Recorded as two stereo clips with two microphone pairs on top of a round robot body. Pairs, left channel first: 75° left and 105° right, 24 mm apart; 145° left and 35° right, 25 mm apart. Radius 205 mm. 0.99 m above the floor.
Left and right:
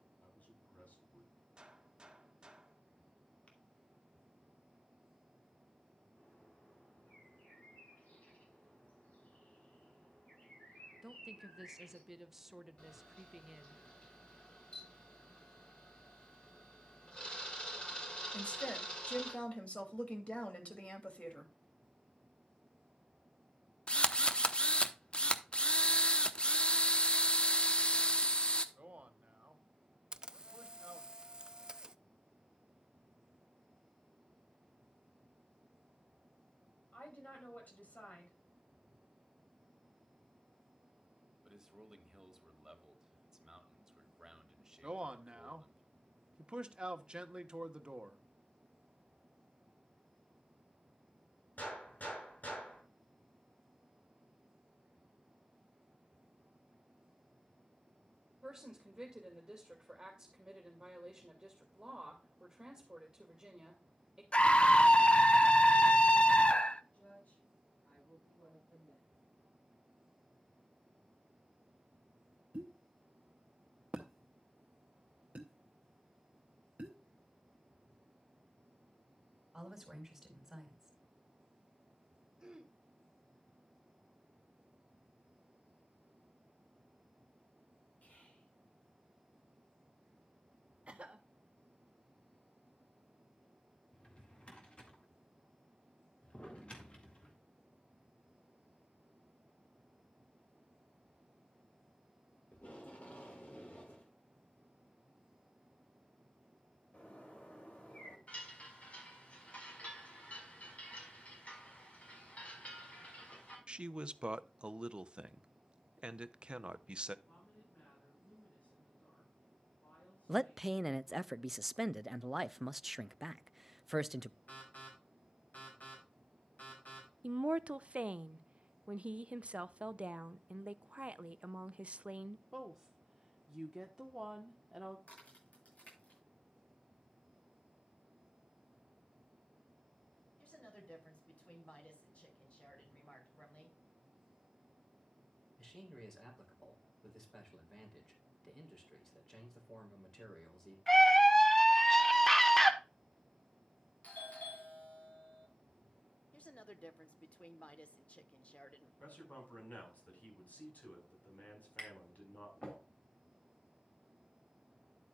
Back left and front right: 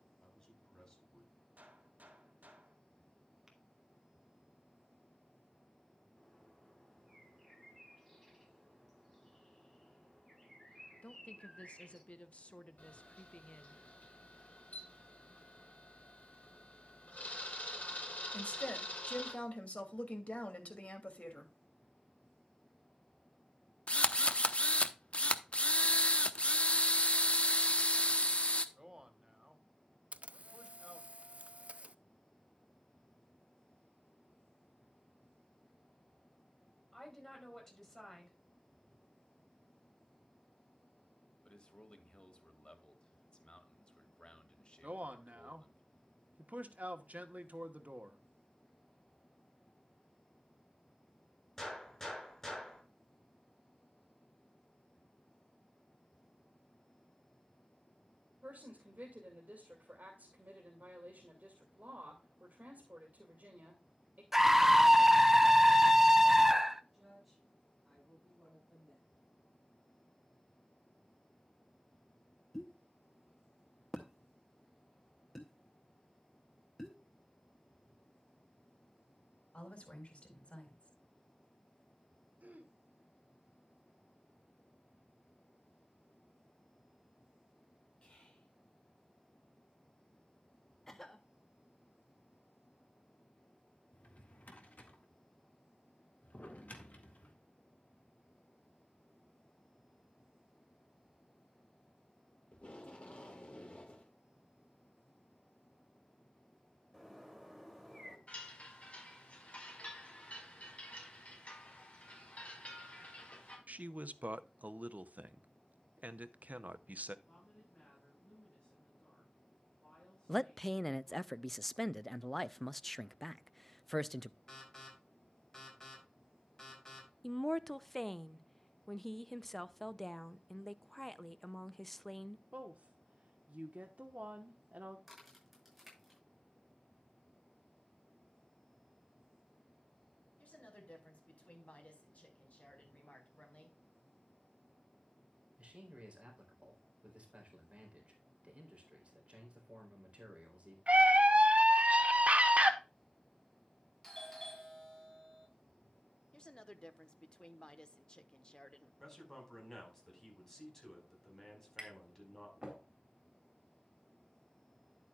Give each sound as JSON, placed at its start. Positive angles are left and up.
{"t": 0.2, "sound": "a man speaking", "azimuth_deg": 80, "distance_m": 6.5}
{"t": 1.6, "sound": "a gunshot", "azimuth_deg": -45, "distance_m": 1.6}
{"t": 3.5, "sound": "tapping", "azimuth_deg": 45, "distance_m": 2.5}
{"t": 6.2, "sound": "a bird", "azimuth_deg": 65, "distance_m": 7.5}
{"t": 11.0, "sound": "a woman speaking", "azimuth_deg": 180, "distance_m": 1.0}
{"t": 12.8, "sound": "a camera shutter", "azimuth_deg": 130, "distance_m": 4.5}
{"t": 18.3, "sound": "a woman speaking", "azimuth_deg": 115, "distance_m": 2.5}
{"t": 23.9, "sound": "a drill", "azimuth_deg": 120, "distance_m": 1.1}
{"t": 28.8, "sound": "a man speaking", "azimuth_deg": -105, "distance_m": 1.5}
{"t": 30.1, "sound": "a camera shutter", "azimuth_deg": -55, "distance_m": 0.7}
{"t": 36.9, "sound": "a woman speaking", "azimuth_deg": 65, "distance_m": 5.0}
{"t": 41.5, "sound": "a man speaking", "azimuth_deg": -175, "distance_m": 2.0}
{"t": 44.8, "sound": "a man speaking", "azimuth_deg": -55, "distance_m": 1.3}
{"t": 51.6, "sound": "a gunshot", "azimuth_deg": 70, "distance_m": 5.0}
{"t": 58.4, "sound": "a woman speaking", "azimuth_deg": -35, "distance_m": 2.5}
{"t": 64.3, "sound": "a scream", "azimuth_deg": 45, "distance_m": 1.1}
{"t": 66.9, "sound": "a woman speaking", "azimuth_deg": 50, "distance_m": 6.5}
{"t": 72.5, "sound": "a pop", "azimuth_deg": -130, "distance_m": 0.5}
{"t": 79.5, "sound": "a woman speaking", "azimuth_deg": 175, "distance_m": 4.0}
{"t": 82.4, "sound": "throat clearing", "azimuth_deg": -40, "distance_m": 1.8}
{"t": 88.0, "sound": "whispering", "azimuth_deg": 95, "distance_m": 8.5}
{"t": 90.9, "sound": "a cough", "azimuth_deg": -145, "distance_m": 0.7}
{"t": 93.9, "sound": "a drawer", "azimuth_deg": 120, "distance_m": 1.9}
{"t": 96.3, "sound": "an explosion", "azimuth_deg": 95, "distance_m": 2.0}
{"t": 102.5, "sound": "tape being pulled", "azimuth_deg": 100, "distance_m": 1.7}
{"t": 106.9, "sound": "a bird", "azimuth_deg": 55, "distance_m": 2.5}
{"t": 108.3, "sound": "a chime", "azimuth_deg": 110, "distance_m": 5.0}
{"t": 113.7, "sound": "a man speaking", "azimuth_deg": -55, "distance_m": 0.7}
{"t": 117.2, "sound": "a woman speaking", "azimuth_deg": 90, "distance_m": 6.0}
{"t": 120.3, "sound": "a man speaking", "azimuth_deg": -170, "distance_m": 0.6}
{"t": 124.5, "sound": "an alarm", "azimuth_deg": 75, "distance_m": 5.5}
{"t": 127.2, "sound": "a woman speaking", "azimuth_deg": -140, "distance_m": 0.6}
{"t": 132.5, "sound": "a woman speaking", "azimuth_deg": -25, "distance_m": 1.2}
{"t": 135.1, "sound": "a crack", "azimuth_deg": 55, "distance_m": 6.5}
{"t": 140.4, "sound": "a woman speaking", "azimuth_deg": 115, "distance_m": 4.5}
{"t": 145.6, "sound": "a man speaking", "azimuth_deg": 5, "distance_m": 3.5}
{"t": 150.9, "sound": "a scream", "azimuth_deg": 0, "distance_m": 1.5}
{"t": 154.0, "sound": "a doorbell", "azimuth_deg": 70, "distance_m": 4.5}
{"t": 156.3, "sound": "a woman speaking", "azimuth_deg": 100, "distance_m": 1.3}
{"t": 159.0, "sound": "a man speaking", "azimuth_deg": 75, "distance_m": 4.5}
{"t": 161.8, "sound": "tapping", "azimuth_deg": 30, "distance_m": 3.5}